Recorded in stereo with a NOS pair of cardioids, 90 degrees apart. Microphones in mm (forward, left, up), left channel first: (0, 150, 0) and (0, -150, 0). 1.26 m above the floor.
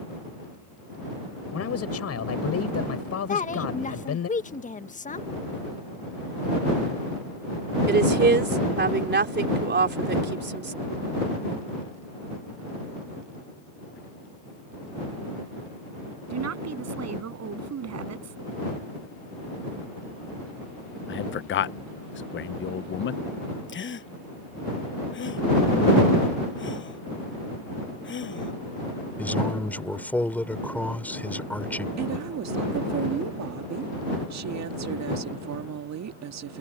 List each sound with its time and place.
1.5 s a man speaking: 55° left
3.3 s a woman speaking: 25° left
7.9 s a woman speaking: 35° right
16.3 s a woman speaking: 60° right
21.1 s a man speaking: 40° left
23.7 s a gasp: 40° left
29.2 s a man speaking: 5° left
32.0 s a woman speaking: 60° right